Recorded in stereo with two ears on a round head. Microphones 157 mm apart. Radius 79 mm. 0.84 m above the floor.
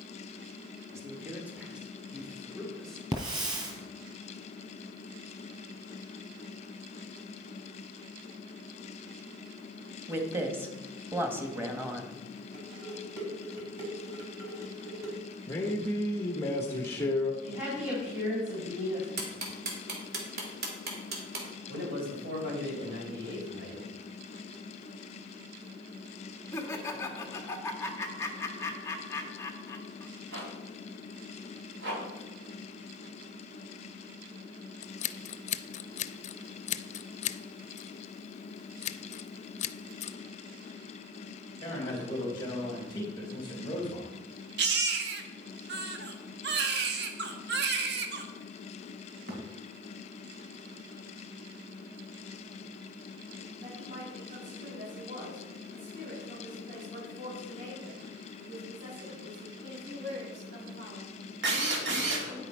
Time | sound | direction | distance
0.9 | a man speaking | 15° right (ahead or behind) | 1.8 m
3.1 | a hiss | 25° right (ahead or behind) | 3 m
10.1 | a woman speaking | 15° right (ahead or behind) | 1.5 m
12.5 | dishes clattering | 15° right (ahead or behind) | 3.5 m
15.5 | a man speaking | 10° left (ahead or behind) | 1.2 m
17.4 | a woman speaking | 15° right (ahead or behind) | 4.5 m
19.2 | ticking | 65° right (ahead or behind) | 3 m
21.7 | a man speaking | 65° right (ahead or behind) | 5 m
26.5 | laughter | 15° left (ahead or behind) | 1.4 m
30.3 | a zipper | 80° right | 5 m
34.8 | scissors | 40° left (ahead or behind) | 0.5 m
41.6 | a man speaking | 25° left (ahead or behind) | 3 m
44.6 | a baby crying | 65° right (ahead or behind) | 1.1 m
49.3 | a thud | 55° right (ahead or behind) | 2.5 m
53.6 | a woman speaking | 45° right (ahead or behind) | 6.5 m
59.6 | a woman speaking | 80° right | 6 m
61.4 | a drill | 70° right (ahead or behind) | 2.5 m